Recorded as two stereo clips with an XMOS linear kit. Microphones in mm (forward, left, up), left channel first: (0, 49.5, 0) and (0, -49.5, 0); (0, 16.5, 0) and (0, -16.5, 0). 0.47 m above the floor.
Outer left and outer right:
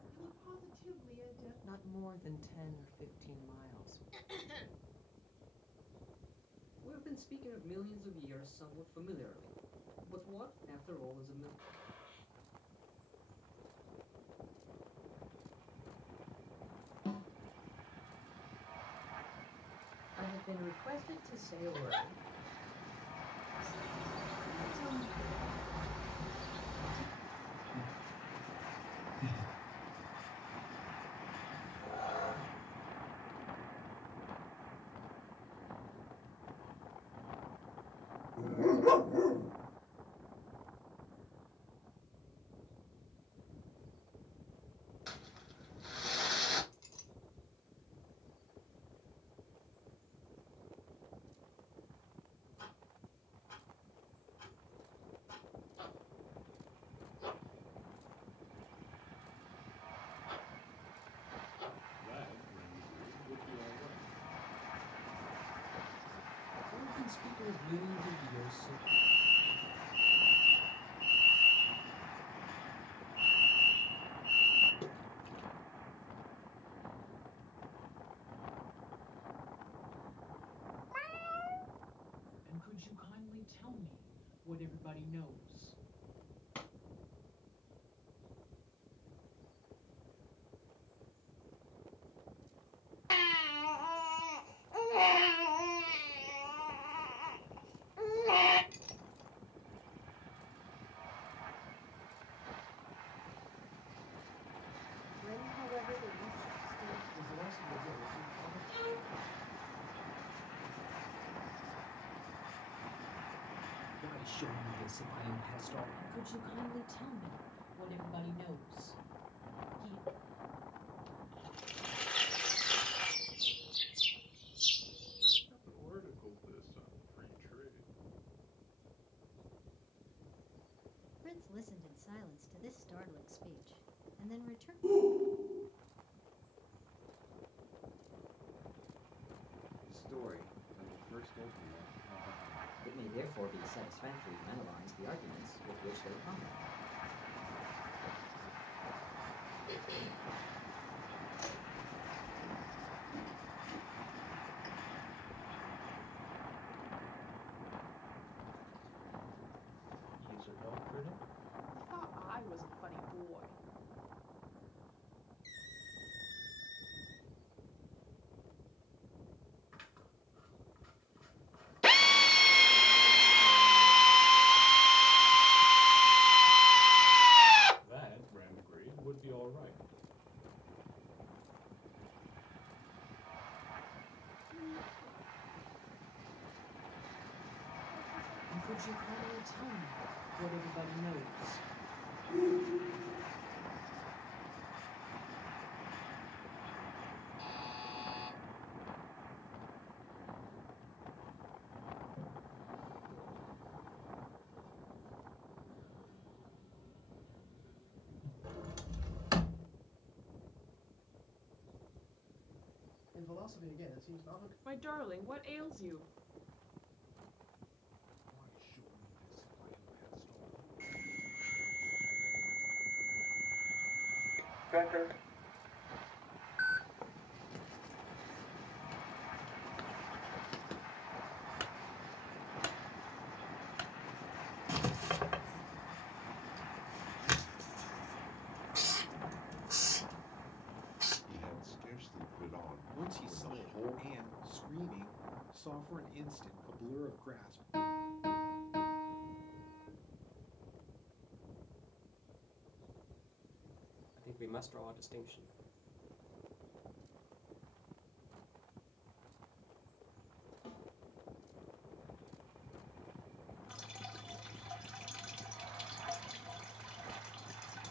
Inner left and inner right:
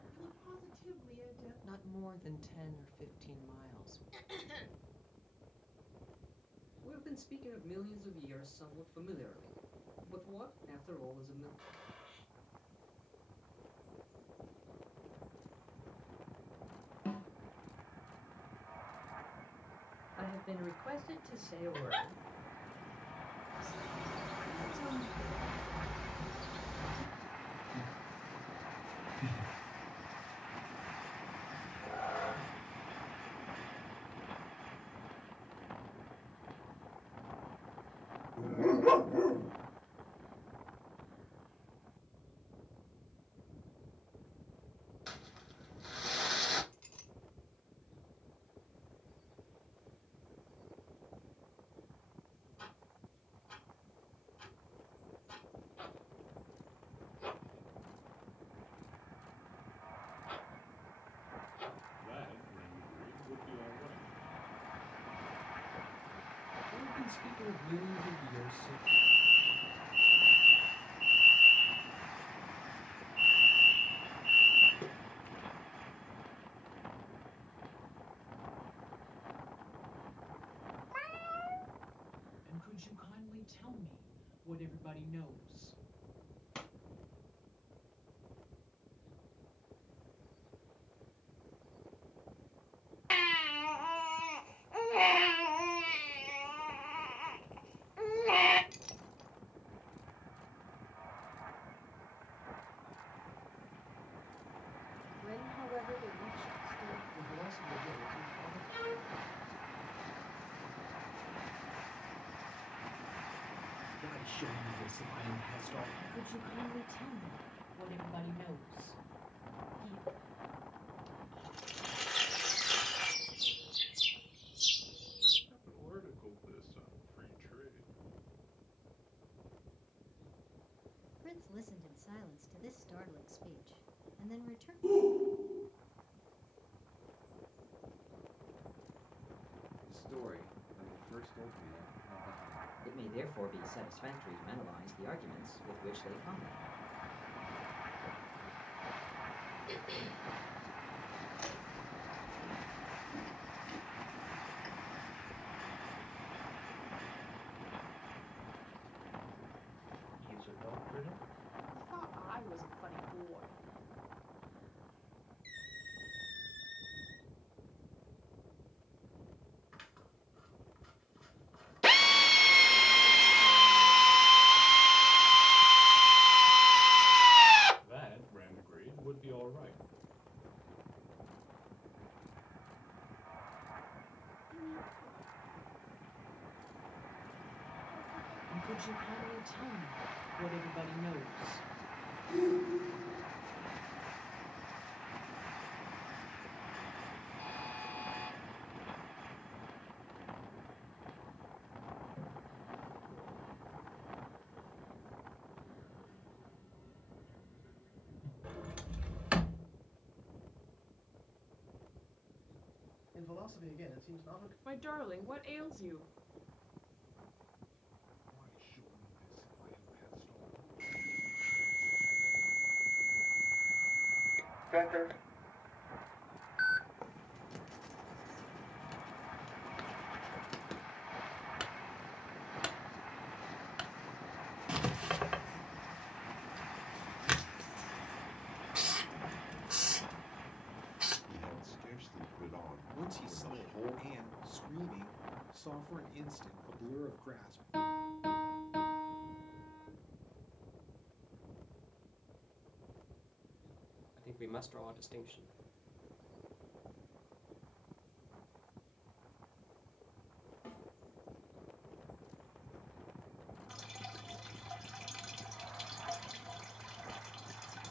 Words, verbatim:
Positively, a depth not more than ten or fifteen miles. We've been speaking of millions of years somewhat familiarly. But what, after all, is a million? I have been requested to say a word. Speaking of millions of years, so and could you kindly tell me what everybody knows? When, however, they reached the stage, the voice of the devil seemed audible. Why show you this if I am passed off? And could you kindly tell me what everybody knows? He... I have an article this on free trade. Fritz listened in silence to this startling speech, and then returned. The story of the first old man and the hive. It may therefore be satisfactory to analyze the arguments with which they follow. He's a dog critic? You thought I was a funny boy. That, Rand agreed, would be all right. You mean for the brief period of focusing? And could you kindly tell me what everybody knows? In philosophy again, it seems not... My darling, what ails you? Why show you this if I am past all hope? Better. He had scarcely put it on once he slid whole... and, screaming, saw for an instant a blur of grasp. I think we must draw a distinction.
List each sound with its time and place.
0.1 s a woman speaking: 15° right (ahead or behind), 2 m
1.6 s a woman speaking: 25° left (ahead or behind), 0.7 m
4.1 s throat clearing: 5° left (ahead or behind), 1.2 m
6.8 s a man speaking: 15° left (ahead or behind), 1.4 m
11.6 s a gunshot: 15° right (ahead or behind), 1.5 m
17.1 s a snare drum: 55° left (ahead or behind), 0.8 m
20.2 s a man speaking: 30° right (ahead or behind), 1.1 m
21.7 s a giggle: 50° left (ahead or behind), 2 m
23.5 s a bird: 10° left (ahead or behind), 1.3 m
27.7 s laughter: 20° left (ahead or behind), 2.5 m
31.5 s a cat meowing: 70° left (ahead or behind), 1.3 m
38.4 s a dog barking: 35° left (ahead or behind), 1.5 m
45.1 s crumpling: centre (ahead or behind), 1.8 m
46.7 s a clink: 40° left (ahead or behind), 1.1 m
52.6 s ticking: 25° left (ahead or behind), 3 m
55.8 s a zipper: 45° left (ahead or behind), 3 m
62.0 s a man speaking: 10° left (ahead or behind), 1.2 m
66.7 s a man speaking: 50° left (ahead or behind), 2.5 m
68.9 s a fire alarm: 30° left (ahead or behind), 2.5 m
74.8 s a splash: 75° left (ahead or behind), 0.7 m
80.9 s a cat meowing: centre (ahead or behind), 0.7 m
82.5 s a woman speaking: 20° left (ahead or behind), 1.7 m
86.5 s a pop: 15° left (ahead or behind), 1.9 m
93.1 s a baby crying: 40° left (ahead or behind), 0.9 m
98.7 s a clink: 15° right (ahead or behind), 0.7 m
105.2 s a woman speaking: 30° right (ahead or behind), 0.8 m
107.1 s a man speaking: 10° left (ahead or behind), 2 m
108.7 s a violin: 80° left, 2.0 m
114.0 s a man speaking: 45° left (ahead or behind), 1.3 m
116.0 s a woman speaking: 60° left (ahead or behind), 2 m
120.1 s crumpling: 10° left (ahead or behind), 0.8 m
122.2 s a bird: 10° left (ahead or behind), 0.6 m
125.5 s a man speaking: 25° left (ahead or behind), 1.2 m
131.2 s a woman speaking: centre (ahead or behind), 0.7 m
134.8 s a shout: 20° right (ahead or behind), 0.7 m
139.9 s a man speaking: 5° left (ahead or behind), 0.8 m
142.8 s a man speaking: 30° left (ahead or behind), 1.1 m
149.7 s a cough: 30° left (ahead or behind), 1.3 m
151.4 s chewing: 30° left (ahead or behind), 3.5 m
155.2 s a child speaking: 40° left (ahead or behind), 1.3 m
160.2 s a man speaking: 40° left (ahead or behind), 3 m
161.8 s a woman speaking: 5° left (ahead or behind), 1.0 m
165.4 s a squeak: 35° left (ahead or behind), 1.0 m
169.7 s scissors: 5° right (ahead or behind), 3 m
171.8 s a drill: 5° left (ahead or behind), 0.6 m
177.8 s a man speaking: 45° left (ahead or behind), 1.6 m
184.5 s a woman speaking: centre (ahead or behind), 3 m
188.5 s a woman speaking: 30° right (ahead or behind), 0.8 m
192.3 s a shout: 20° right (ahead or behind), 1.5 m
197.4 s a buzzer: 85° left, 2 m
202.0 s a toilet flushing: 70° left (ahead or behind), 1.1 m
208.4 s a sliding door: 40° right (ahead or behind), 0.9 m
213.2 s a man speaking: 45° left (ahead or behind), 2 m
214.7 s a woman speaking: 5° right (ahead or behind), 0.7 m
218.3 s a man speaking: 30° left (ahead or behind), 3.5 m
220.8 s an alarm: 25° right (ahead or behind), 0.7 m
227.0 s writing: 15° left (ahead or behind), 0.7 m
231.6 s a clunk: 25° right (ahead or behind), 0.8 m
234.7 s writing: 30° right (ahead or behind), 0.8 m
241.3 s a man speaking: 5° left (ahead or behind), 1.0 m
242.9 s a man speaking: 10° right (ahead or behind), 0.7 m
247.7 s a piano: 35° left (ahead or behind), 1.3 m
254.2 s a man speaking: 30° left (ahead or behind), 0.9 m
260.6 s a snare drum: 75° left (ahead or behind), 2.5 m
263.7 s dripping: 10° right (ahead or behind), 1.0 m